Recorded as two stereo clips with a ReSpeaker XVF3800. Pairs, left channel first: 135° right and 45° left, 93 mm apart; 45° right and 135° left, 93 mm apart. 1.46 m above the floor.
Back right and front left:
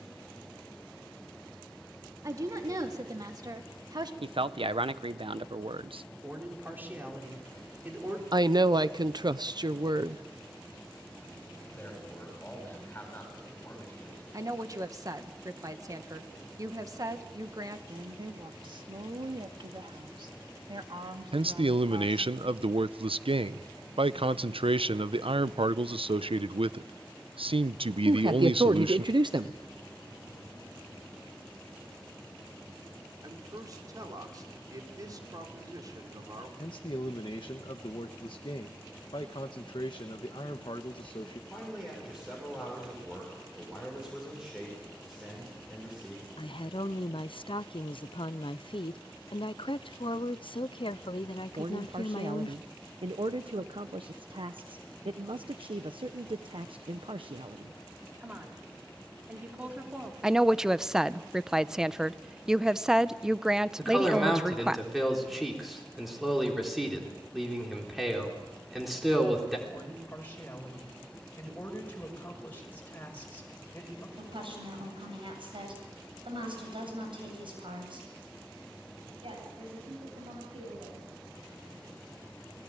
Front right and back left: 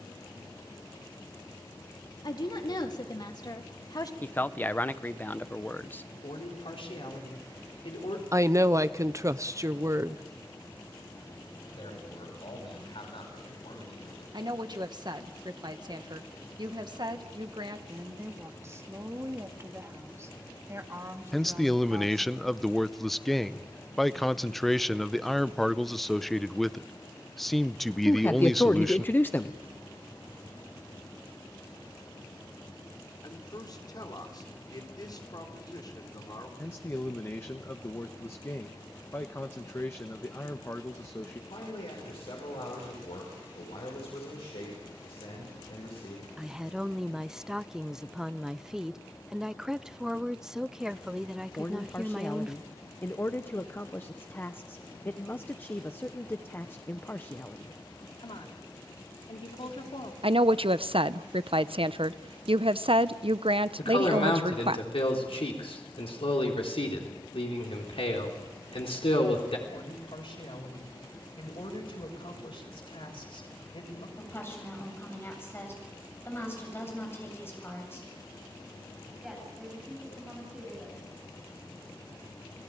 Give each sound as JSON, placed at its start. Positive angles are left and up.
{"t": 2.2, "sound": "a woman speaking", "azimuth_deg": -5, "distance_m": 2.5}
{"t": 4.2, "sound": "a man speaking", "azimuth_deg": 25, "distance_m": 0.8}
{"t": 6.2, "sound": "a man speaking", "azimuth_deg": -25, "distance_m": 4.5}
{"t": 8.3, "sound": "a woman speaking", "azimuth_deg": 80, "distance_m": 0.8}
{"t": 11.8, "sound": "a man speaking", "azimuth_deg": -65, "distance_m": 9.5}
{"t": 14.3, "sound": "a woman speaking", "azimuth_deg": 95, "distance_m": 1.6}
{"t": 17.9, "sound": "a woman speaking", "azimuth_deg": 75, "distance_m": 1.9}
{"t": 21.3, "sound": "a man speaking", "azimuth_deg": 45, "distance_m": 0.7}
{"t": 28.1, "sound": "a man speaking", "azimuth_deg": 20, "distance_m": 0.7}
{"t": 33.2, "sound": "a man speaking", "azimuth_deg": 0, "distance_m": 3.5}
{"t": 36.6, "sound": "a man speaking", "azimuth_deg": -105, "distance_m": 1.1}
{"t": 41.5, "sound": "a man speaking", "azimuth_deg": -40, "distance_m": 6.5}
{"t": 46.4, "sound": "a woman speaking", "azimuth_deg": -140, "distance_m": 0.6}
{"t": 51.6, "sound": "a man speaking", "azimuth_deg": 25, "distance_m": 0.9}
{"t": 58.2, "sound": "a woman speaking", "azimuth_deg": -30, "distance_m": 3.5}
{"t": 60.2, "sound": "a woman speaking", "azimuth_deg": 130, "distance_m": 0.7}
{"t": 63.8, "sound": "a man speaking", "azimuth_deg": -45, "distance_m": 3.5}
{"t": 69.7, "sound": "a man speaking", "azimuth_deg": -65, "distance_m": 6.0}
{"t": 74.2, "sound": "a woman speaking", "azimuth_deg": 20, "distance_m": 8.0}
{"t": 79.2, "sound": "a woman speaking", "azimuth_deg": 50, "distance_m": 10.0}